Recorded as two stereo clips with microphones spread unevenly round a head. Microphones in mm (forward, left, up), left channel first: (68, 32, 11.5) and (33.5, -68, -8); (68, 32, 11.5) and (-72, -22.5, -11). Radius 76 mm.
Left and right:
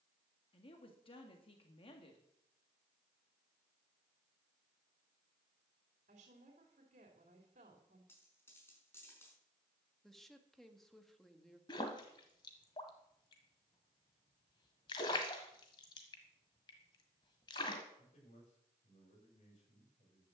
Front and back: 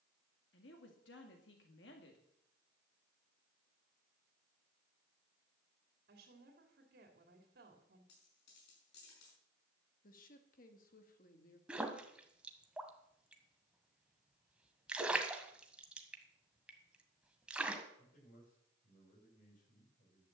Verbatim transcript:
and it was done as he commanded. I shall never forget what I felt when the ship came swiftly near. Nothing much. The resignation of his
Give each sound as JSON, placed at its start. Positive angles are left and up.
{"t": 0.5, "sound": "a woman speaking", "azimuth_deg": 35, "distance_m": 2.0}
{"t": 6.1, "sound": "a woman speaking", "azimuth_deg": -135, "distance_m": 2.5}
{"t": 8.1, "sound": "a dropped coin", "azimuth_deg": 5, "distance_m": 5.5}
{"t": 10.0, "sound": "a woman speaking", "azimuth_deg": -20, "distance_m": 2.0}
{"t": 11.7, "sound": "a splash", "azimuth_deg": 110, "distance_m": 1.5}
{"t": 18.0, "sound": "a man speaking", "azimuth_deg": 55, "distance_m": 6.0}